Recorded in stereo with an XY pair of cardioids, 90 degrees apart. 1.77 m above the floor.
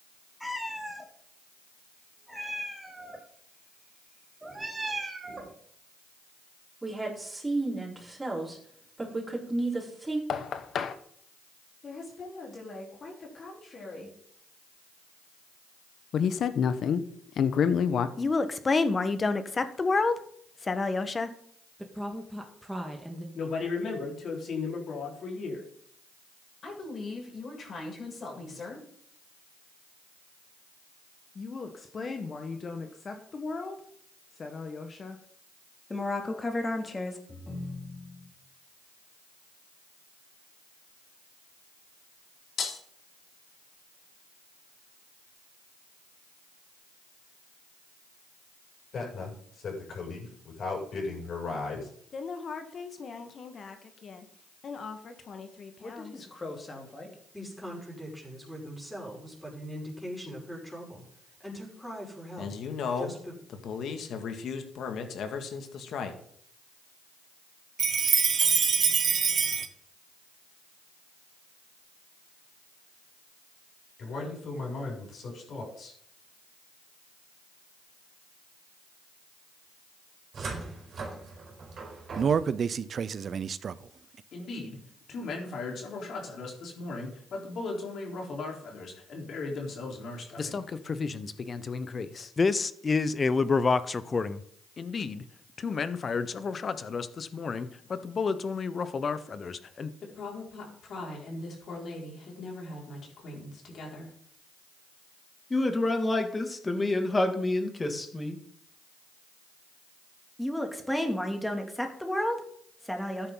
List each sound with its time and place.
0.4 s a cat meowing: 10° left, 4.5 m; by 5.6 s 80° right, 1.6 m
6.8 s a woman speaking: 15° right, 5.5 m
10.3 s knocking: 65° left, 1.2 m
11.8 s a woman speaking: 45° left, 4 m
16.1 s a man speaking: 65° left, 1.1 m
18.2 s a woman speaking: 30° left, 1.4 m
21.8 s a woman speaking: 5° right, 1.9 m
23.4 s a man speaking: 60° left, 4.5 m
26.6 s a woman speaking: 50° left, 7 m
31.4 s a woman speaking: 40° left, 1.5 m
35.9 s a woman speaking: 25° left, 2.5 m
37.3 s a ringtone: 25° left, 3 m
42.6 s breaking glass: 60° left, 3 m
48.9 s a man speaking: 60° left, 7 m
52.1 s a woman speaking: 50° left, 1.8 m
55.8 s a man speaking: 30° left, 4 m
57.3 s a woman speaking: 5° left, 6 m
62.4 s a man speaking: 70° left, 2.5 m
67.8 s a chime: 50° right, 1.4 m
74.0 s a man speaking: 60° left, 7 m
80.3 s a cupboard door: 55° right, 4 m
82.1 s a man speaking: 50° right, 0.7 m
84.3 s a man speaking: 65° left, 4 m
90.4 s a man speaking: 45° left, 1.2 m
92.4 s a man speaking: 30° left, 0.8 m
94.8 s a man speaking: 45° left, 1.1 m
100.0 s a woman speaking: 60° left, 5.5 m
105.5 s a man speaking: 25° left, 2.5 m
110.4 s a woman speaking: 5° left, 2.5 m